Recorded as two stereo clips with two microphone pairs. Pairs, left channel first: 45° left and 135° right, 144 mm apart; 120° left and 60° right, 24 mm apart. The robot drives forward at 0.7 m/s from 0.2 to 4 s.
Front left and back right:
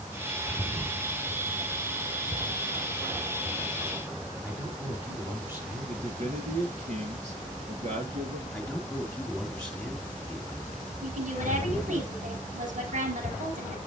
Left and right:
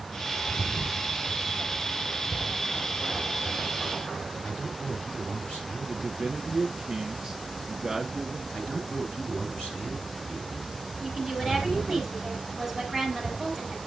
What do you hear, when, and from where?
4.4 s a man speaking: 150° left, 6.5 m
5.9 s a man speaking: 125° right, 2 m
8.5 s a man speaking: 125° left, 3 m
11.0 s a woman speaking: 150° right, 5 m